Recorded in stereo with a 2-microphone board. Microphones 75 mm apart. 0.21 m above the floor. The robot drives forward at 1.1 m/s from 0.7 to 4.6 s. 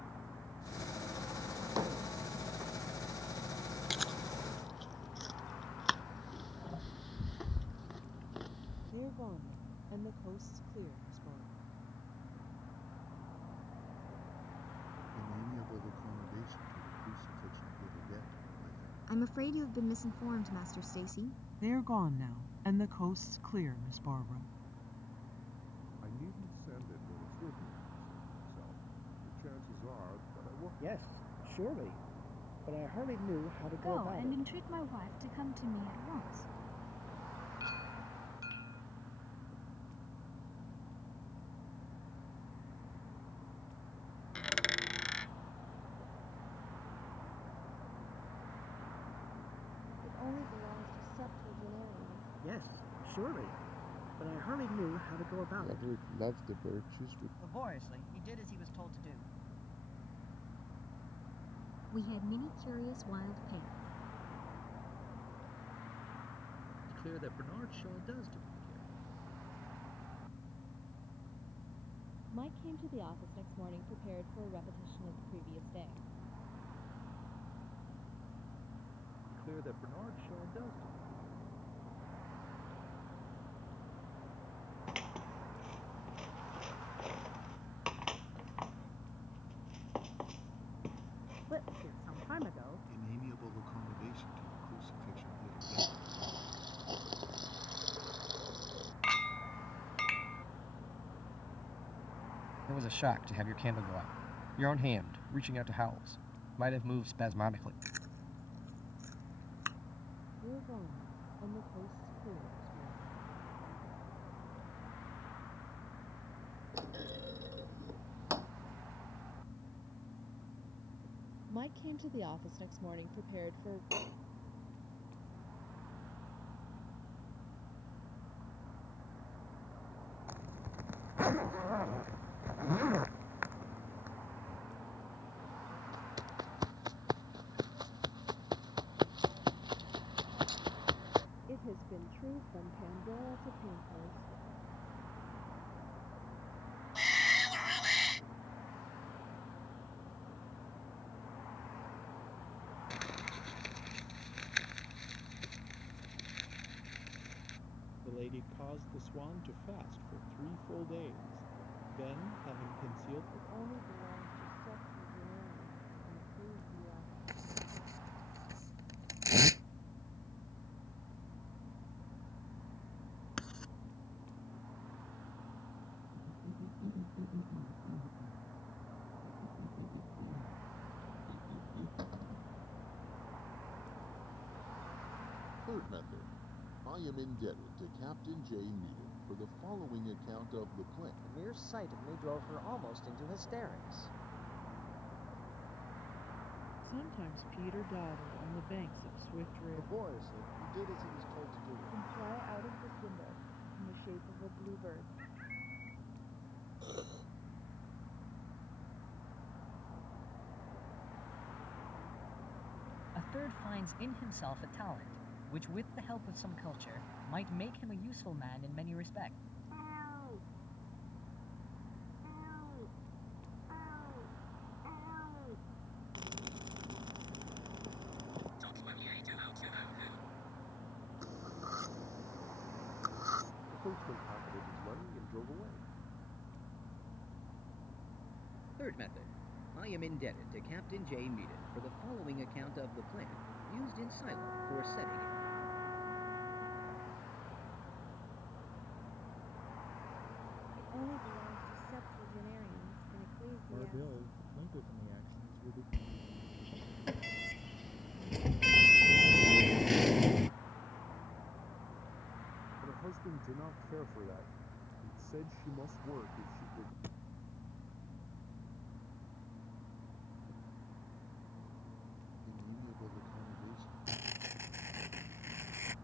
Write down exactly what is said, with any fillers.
Nirvana, and the coast's clear as bone. In the amiable accommodation for the crucifixion of little Yet, madame. I'm afraid you have been misinformed, Master Stacy. They are gone now, and the coast's clear, Miss Barbara. I needn't send it when it's written, so the chances are that I will. Yes, surely. But I hardly knew how to go, go about it. Go and entreat my wife to come to me at once. Yes, surely. But I hardly knew how to go about Robert it. Robert loved the birches. Laboriously, he did as he was told to do. We had many curious wild paths. It's clear that Bernard Shaw does depict here. Mike came to the office next morning prepared for a repetition of the previous day. It's clear that Bernard Shaw does depict here. Some time ago. In amiable accommodation to the crucifixion of little Yet. It was a shock to have your candle go out. Your own hand, reaching out to Howells, might have moved spasmodically. Nirvana, and the coast's clear as bone. Mike came to the office next morning prepared for... It has been true from Pandora to Pankhurst. The lady caused the swan to fast for three full days. Then, having concealed... It only belongs to septuagenarians and ecclesiastics. Third method. I am indebted to Captain J. Meaden for the following account of the plane. The mere sight of me drove her almost into hysterics. Sometimes Peter dawdled on the banks of Swift River. Laboriously, he did as he was told to do. And fly out of this window in the shape of a bluebird. A third finds in himself a talent, which with the help of some culture, might make him a useful man in many respects. Ow. Ow. Ow. Ow. The coachman pocketed his money and drove away. Third method. I am indebted to Captain J. Meaden for the following account of the plan used in Cylon for setting it. It only belongs to septuagenarians and ecclesiastics. Barbill, the plaintiff in the action, is with it. But her husband did not care for that. He said she must work if she did. In amiable accommodation.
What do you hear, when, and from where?
1.5 s a drawer: 50° right (ahead or behind); by 2.7 s 55° right (ahead or behind)
3.9 s chewing: centre (ahead or behind)
8.9 s a woman speaking: 50° right (ahead or behind)
15.2 s a man speaking: 55° right (ahead or behind)
19.1 s a woman speaking: 55° left (ahead or behind)
21.6 s a woman speaking: 35° right (ahead or behind)
26.0 s a man speaking: 25° right (ahead or behind)
30.8 s a man speaking: 30° right (ahead or behind)
33.8 s a woman speaking: 35° right (ahead or behind)
37.6 s a clink: 55° right (ahead or behind)
44.4 s a dropped coin: 10° left (ahead or behind)
50.0 s a woman speaking: 65° right (ahead or behind)
52.4 s a man speaking: 30° right (ahead or behind)
55.6 s a man speaking: 70° right (ahead or behind)
57.4 s a man speaking: 15° left (ahead or behind)
61.9 s a woman speaking: 60° left (ahead or behind)
66.9 s a man speaking: 15° left (ahead or behind)
72.3 s a woman speaking: 20° right (ahead or behind)
79.3 s a man speaking: 20° right (ahead or behind)
84.9 s scissors: 10° right (ahead or behind)
91.5 s a woman speaking: 45° right (ahead or behind)
92.9 s a man speaking: 5° left (ahead or behind)
95.6 s a hiss: 80° right
99.0 s a clink: 10° left (ahead or behind)
102.7 s a man speaking: 20° right (ahead or behind)
107.8 s chewing: 35° right (ahead or behind)
110.4 s a woman speaking: 65° right (ahead or behind)
116.7 s a clunk: 40° right (ahead or behind)
121.5 s a woman speaking: 65° right (ahead or behind)
123.9 s dishes clattering: 45° right (ahead or behind)
130.3 s a zipper: 25° right (ahead or behind)
135.9 s footsteps: 55° right (ahead or behind); by 141.3 s 60° right (ahead or behind)
141.5 s a woman speaking: 30° right (ahead or behind)
146.9 s a shout: centre (ahead or behind)
152.9 s crumpling: 5° left (ahead or behind)
158.1 s a man speaking: 5° right (ahead or behind)
163.3 s a woman speaking: 25° right (ahead or behind)
167.3 s tearing paper: 45° right (ahead or behind)
173.4 s writing: 10° left (ahead or behind)
176.1 s a cough: 60° right (ahead or behind)
182.0 s a cupboard door: 80° right
185.7 s a man speaking: 80° right
191.2 s a man speaking: 10° right (ahead or behind)
196.8 s a woman speaking: 25° left (ahead or behind)
199.7 s a man speaking: 55° right (ahead or behind)
201.9 s a woman speaking: 35° right (ahead or behind)
205.2 s a bird: 20° right (ahead or behind)
206.8 s a cough: 70° right (ahead or behind)
213.2 s a man speaking: 25° left (ahead or behind)
219.6 s a cat meowing: 50° right (ahead or behind)
226.2 s frying: 80° right
228.6 s whispering: 55° right (ahead or behind)
231.2 s cutlery clinking: 40° right (ahead or behind)
233.7 s a man speaking: 15° right (ahead or behind)
238.8 s a man speaking: 20° left (ahead or behind)
244.3 s a trumpet: 55° right (ahead or behind)
250.8 s a woman speaking: 35° right (ahead or behind)
253.7 s a man speaking: 60° right (ahead or behind)
255.9 s a sliding door: centre (ahead or behind)
262.8 s a man speaking: 40° right (ahead or behind)
267.0 s a thud: 30° right (ahead or behind)
272.4 s a man speaking: 70° right (ahead or behind)
274.1 s tearing paper: 35° right (ahead or behind)